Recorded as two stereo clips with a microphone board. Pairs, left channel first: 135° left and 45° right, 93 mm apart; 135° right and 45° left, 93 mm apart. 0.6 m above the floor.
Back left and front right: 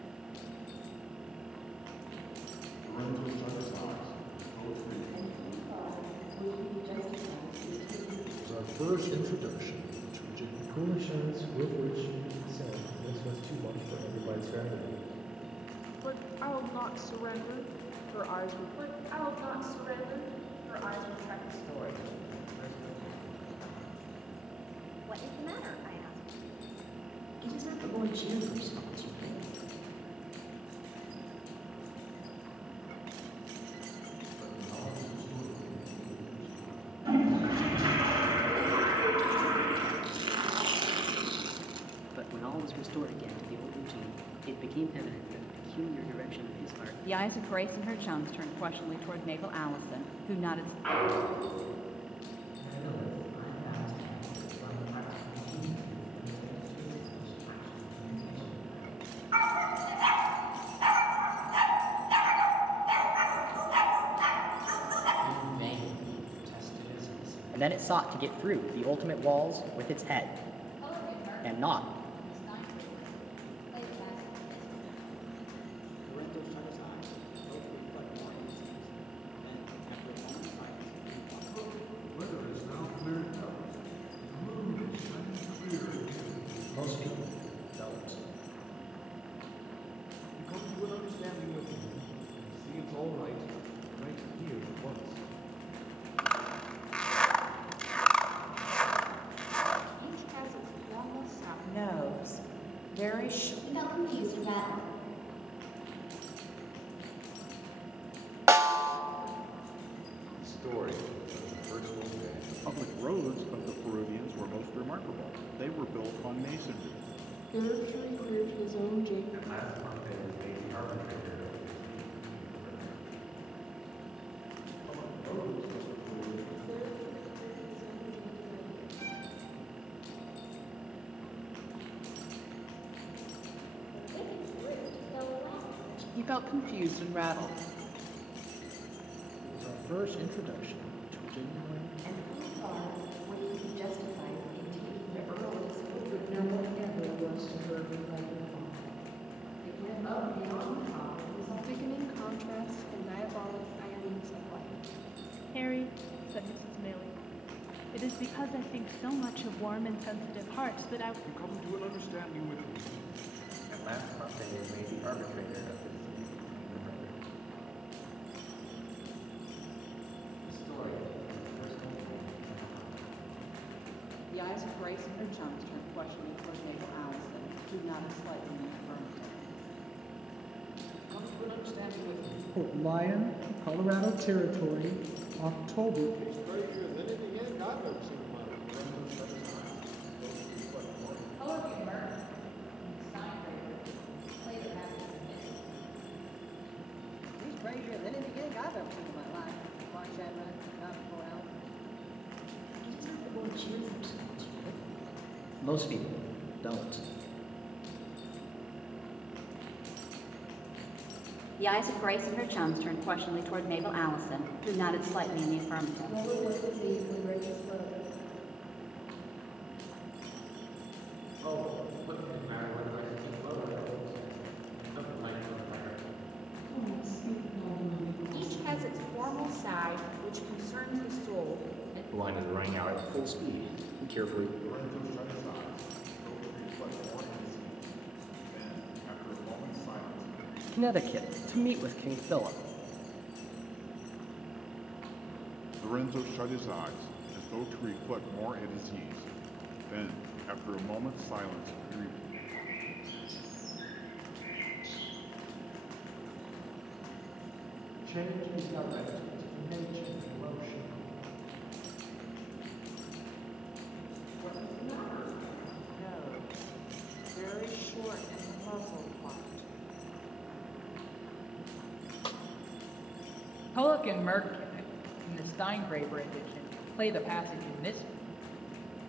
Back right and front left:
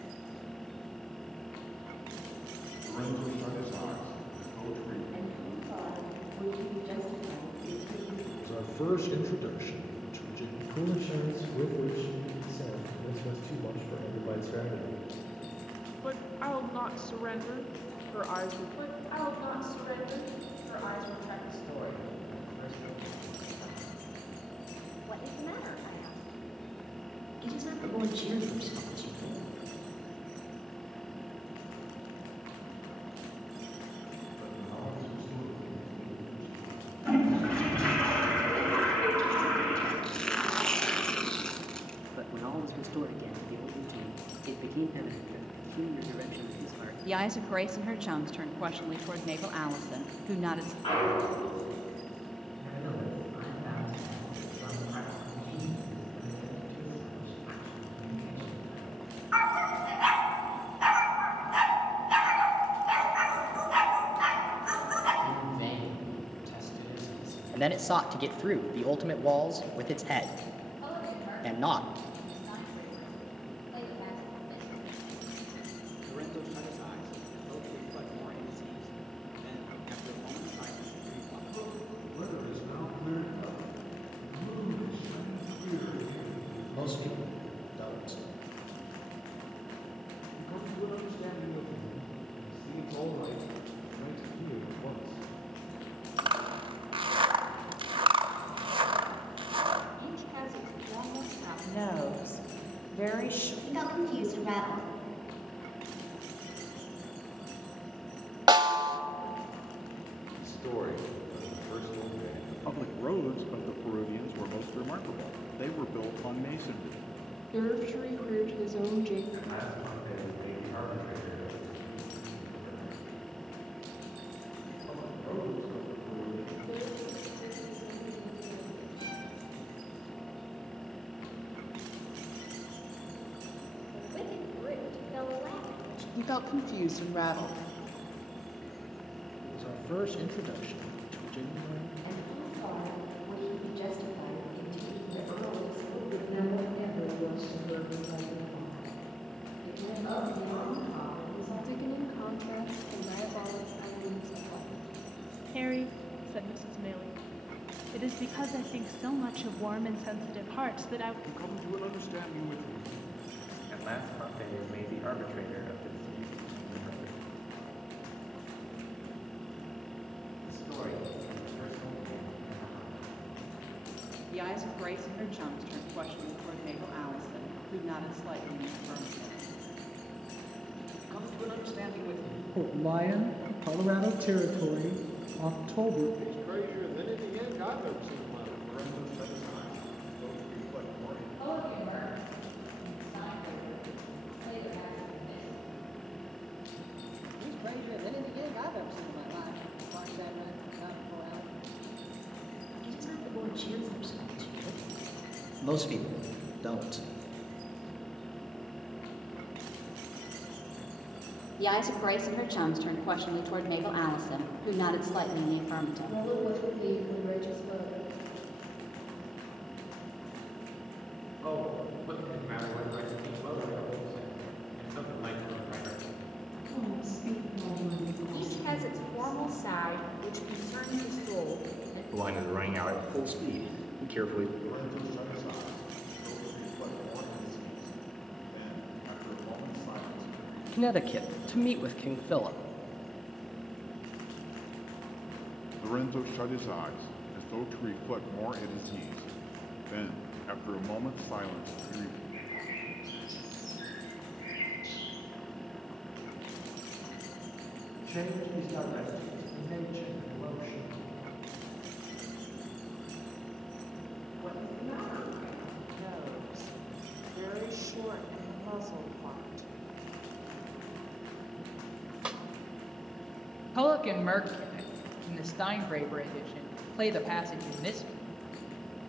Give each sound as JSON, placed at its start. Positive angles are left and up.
{"t": 2.8, "sound": "a man speaking", "azimuth_deg": 155, "distance_m": 3.0}
{"t": 5.1, "sound": "a woman speaking", "azimuth_deg": -35, "distance_m": 4.5}
{"t": 8.3, "sound": "a man speaking", "azimuth_deg": -85, "distance_m": 1.9}
{"t": 10.6, "sound": "a man speaking", "azimuth_deg": -85, "distance_m": 1.6}
{"t": 16.0, "sound": "a woman speaking", "azimuth_deg": 150, "distance_m": 0.7}
{"t": 18.8, "sound": "a woman speaking", "azimuth_deg": -100, "distance_m": 3.5}
{"t": 21.5, "sound": "a man speaking", "azimuth_deg": -170, "distance_m": 3.0}
{"t": 25.1, "sound": "a woman speaking", "azimuth_deg": -100, "distance_m": 1.4}
{"t": 27.4, "sound": "a woman speaking", "azimuth_deg": -35, "distance_m": 2.0}
{"t": 34.4, "sound": "a man speaking", "azimuth_deg": -170, "distance_m": 3.0}
{"t": 37.0, "sound": "a toilet flushing", "azimuth_deg": -60, "distance_m": 7.0}
{"t": 40.0, "sound": "tearing paper", "azimuth_deg": -55, "distance_m": 0.9}
{"t": 42.2, "sound": "a man speaking", "azimuth_deg": 30, "distance_m": 0.9}
{"t": 47.0, "sound": "a woman speaking", "azimuth_deg": 115, "distance_m": 0.6}
{"t": 50.8, "sound": "a clunk", "azimuth_deg": -140, "distance_m": 6.5}
{"t": 52.6, "sound": "a man speaking", "azimuth_deg": 155, "distance_m": 7.5}
{"t": 59.3, "sound": "a dog barking", "azimuth_deg": -35, "distance_m": 2.0}
{"t": 65.2, "sound": "a man speaking", "azimuth_deg": -85, "distance_m": 3.0}
{"t": 67.5, "sound": "a man speaking", "azimuth_deg": -50, "distance_m": 0.6}
{"t": 70.8, "sound": "a woman speaking", "azimuth_deg": -175, "distance_m": 5.0}
{"t": 76.1, "sound": "a man speaking", "azimuth_deg": 135, "distance_m": 2.0}
{"t": 81.5, "sound": "a man speaking", "azimuth_deg": -155, "distance_m": 4.5}
{"t": 86.7, "sound": "a man speaking", "azimuth_deg": -155, "distance_m": 3.0}
{"t": 90.4, "sound": "a man speaking", "azimuth_deg": -130, "distance_m": 1.4}
{"t": 96.2, "sound": "a zipper", "azimuth_deg": 55, "distance_m": 0.6}
{"t": 100.0, "sound": "a woman speaking", "azimuth_deg": 0, "distance_m": 1.7}
{"t": 101.7, "sound": "a woman speaking", "azimuth_deg": 180, "distance_m": 1.1}
{"t": 103.6, "sound": "a woman speaking", "azimuth_deg": 135, "distance_m": 3.5}
{"t": 108.5, "sound": "a snare drum", "azimuth_deg": 10, "distance_m": 0.7}
{"t": 110.4, "sound": "a man speaking", "azimuth_deg": -85, "distance_m": 2.5}
{"t": 112.5, "sound": "a man speaking", "azimuth_deg": -90, "distance_m": 0.9}
{"t": 117.5, "sound": "a woman speaking", "azimuth_deg": 140, "distance_m": 1.5}
{"t": 119.3, "sound": "a man speaking", "azimuth_deg": -95, "distance_m": 5.0}
{"t": 124.7, "sound": "a man speaking", "azimuth_deg": 170, "distance_m": 2.5}
{"t": 126.7, "sound": "a woman speaking", "azimuth_deg": -85, "distance_m": 3.0}
{"t": 129.0, "sound": "a violin", "azimuth_deg": -165, "distance_m": 2.0}
{"t": 133.9, "sound": "a woman speaking", "azimuth_deg": 140, "distance_m": 2.5}
{"t": 136.2, "sound": "a woman speaking", "azimuth_deg": -110, "distance_m": 0.8}
{"t": 139.4, "sound": "a man speaking", "azimuth_deg": -80, "distance_m": 0.9}
{"t": 142.0, "sound": "a woman speaking", "azimuth_deg": -105, "distance_m": 4.5}
{"t": 146.1, "sound": "a woman speaking", "azimuth_deg": -125, "distance_m": 2.5}
{"t": 149.6, "sound": "a woman speaking", "azimuth_deg": -150, "distance_m": 5.5}
{"t": 151.7, "sound": "a woman speaking", "azimuth_deg": -140, "distance_m": 1.5}
{"t": 155.5, "sound": "a woman speaking", "azimuth_deg": 100, "distance_m": 0.6}
{"t": 161.2, "sound": "a man speaking", "azimuth_deg": -175, "distance_m": 0.9}
{"t": 163.7, "sound": "a man speaking", "azimuth_deg": -55, "distance_m": 1.2}
{"t": 170.5, "sound": "a man speaking", "azimuth_deg": 160, "distance_m": 3.5}
{"t": 174.3, "sound": "a woman speaking", "azimuth_deg": 125, "distance_m": 1.3}
{"t": 181.0, "sound": "a man speaking", "azimuth_deg": -35, "distance_m": 2.0}
{"t": 182.6, "sound": "a woman speaking", "azimuth_deg": -15, "distance_m": 0.8}
{"t": 186.2, "sound": "a man speaking", "azimuth_deg": -20, "distance_m": 1.6}
{"t": 188.7, "sound": "a man speaking", "azimuth_deg": -55, "distance_m": 2.5}
{"t": 191.4, "sound": "a woman speaking", "azimuth_deg": -130, "distance_m": 3.5}
{"t": 197.4, "sound": "a man speaking", "azimuth_deg": 60, "distance_m": 0.9}
{"t": 202.8, "sound": "a woman speaking", "azimuth_deg": -55, "distance_m": 2.0}
{"t": 205.6, "sound": "a man speaking", "azimuth_deg": 125, "distance_m": 1.1}
{"t": 211.6, "sound": "a woman speaking", "azimuth_deg": -160, "distance_m": 1.2}
{"t": 216.1, "sound": "a woman speaking", "azimuth_deg": -165, "distance_m": 4.0}
{"t": 221.4, "sound": "a man speaking", "azimuth_deg": -55, "distance_m": 6.0}
{"t": 226.6, "sound": "a woman speaking", "azimuth_deg": 135, "distance_m": 5.0}
{"t": 228.3, "sound": "a woman speaking", "azimuth_deg": -90, "distance_m": 1.8}
{"t": 232.1, "sound": "a man speaking", "azimuth_deg": -25, "distance_m": 1.4}
{"t": 234.6, "sound": "a man speaking", "azimuth_deg": -170, "distance_m": 3.0}
{"t": 240.7, "sound": "a man speaking", "azimuth_deg": -80, "distance_m": 0.6}
{"t": 245.8, "sound": "a man speaking", "azimuth_deg": -90, "distance_m": 0.6}
{"t": 252.3, "sound": "a bird", "azimuth_deg": 180, "distance_m": 3.5}
{"t": 258.0, "sound": "a man speaking", "azimuth_deg": -75, "distance_m": 5.0}
{"t": 264.4, "sound": "a woman speaking", "azimuth_deg": 160, "distance_m": 4.0}
{"t": 265.9, "sound": "a woman speaking", "azimuth_deg": 80, "distance_m": 1.1}
{"t": 272.2, "sound": "a snare drum", "azimuth_deg": 125, "distance_m": 0.8}
{"t": 273.8, "sound": "a woman speaking", "azimuth_deg": 155, "distance_m": 0.8}